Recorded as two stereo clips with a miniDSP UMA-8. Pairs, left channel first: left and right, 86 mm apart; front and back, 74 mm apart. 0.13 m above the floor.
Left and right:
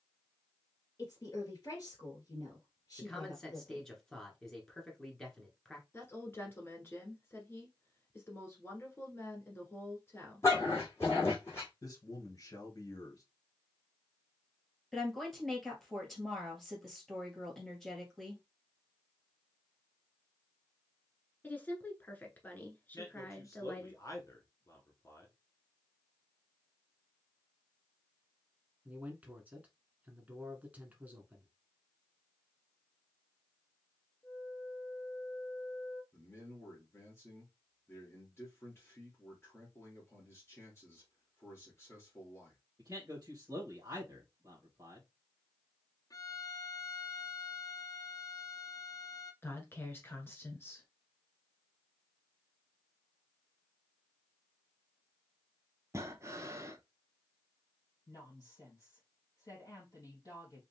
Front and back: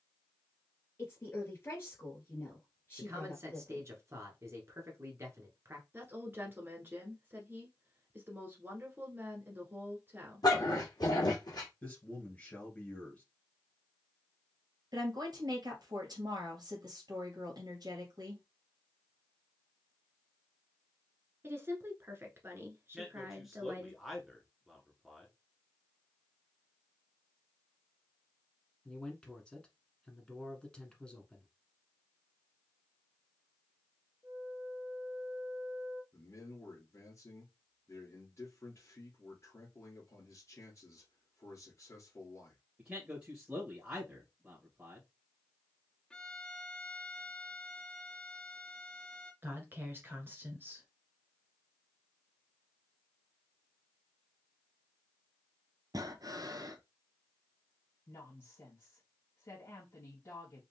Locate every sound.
1.0 s a woman speaking: 50° left, 3 m
3.0 s a man speaking: 170° left, 1.7 m
5.9 s a woman speaking: 135° left, 1.3 m
10.4 s a dog barking: 30° left, 2.5 m
11.8 s a man speaking: 60° left, 2 m
14.9 s a woman speaking: 175° left, 2 m
21.4 s a woman speaking: 145° left, 1.3 m
22.9 s a man speaking: 95° left, 1.3 m
28.9 s a man speaking: 55° right, 1.3 m
34.2 s a flute: 135° left, 0.9 m
36.1 s a man speaking: 35° left, 2.5 m
42.8 s a man speaking: 125° right, 2 m
46.1 s a violin: 75° left, 0.5 m
49.4 s a woman speaking: 135° left, 1.6 m
55.9 s breathing: 145° right, 0.5 m
58.1 s a woman speaking: 50° left, 2.5 m